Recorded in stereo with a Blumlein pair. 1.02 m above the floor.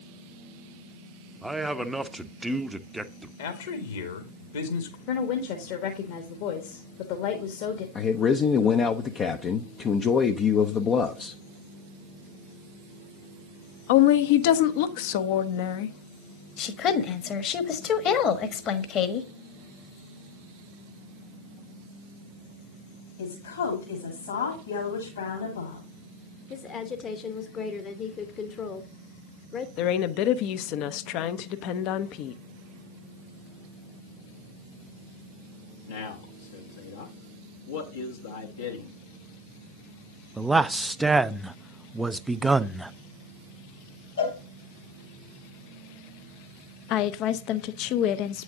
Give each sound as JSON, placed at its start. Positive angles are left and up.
{"t": 1.4, "sound": "a man speaking", "azimuth_deg": -5, "distance_m": 0.8}
{"t": 3.4, "sound": "a man speaking", "azimuth_deg": 60, "distance_m": 1.9}
{"t": 5.1, "sound": "a woman speaking", "azimuth_deg": 45, "distance_m": 1.4}
{"t": 8.0, "sound": "a man speaking", "azimuth_deg": 25, "distance_m": 0.7}
{"t": 13.9, "sound": "a woman speaking", "azimuth_deg": 50, "distance_m": 0.9}
{"t": 16.6, "sound": "a woman speaking", "azimuth_deg": 30, "distance_m": 1.3}
{"t": 23.2, "sound": "a woman speaking", "azimuth_deg": 65, "distance_m": 3.0}
{"t": 26.5, "sound": "a woman speaking", "azimuth_deg": 25, "distance_m": 1.0}
{"t": 29.8, "sound": "a woman speaking", "azimuth_deg": 40, "distance_m": 0.7}
{"t": 35.9, "sound": "a man speaking", "azimuth_deg": 65, "distance_m": 1.2}
{"t": 40.4, "sound": "a man speaking", "azimuth_deg": -10, "distance_m": 0.5}
{"t": 44.2, "sound": "a cowbell", "azimuth_deg": 65, "distance_m": 2.5}
{"t": 46.9, "sound": "a woman speaking", "azimuth_deg": 40, "distance_m": 0.6}